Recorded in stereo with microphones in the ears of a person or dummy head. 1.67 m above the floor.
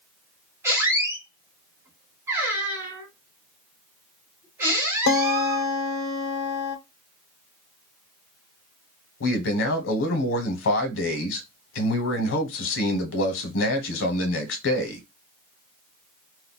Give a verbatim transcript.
We had been out a little more than five days, and we were in hopes of seeing the Bluffs of Natchez on the next day.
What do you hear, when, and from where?
0.6 s a squeak: 20° right (ahead or behind), 1.0 m
5.1 s a guitar: 80° left, 0.6 m
9.2 s a man speaking: 70° left (ahead or behind), 0.8 m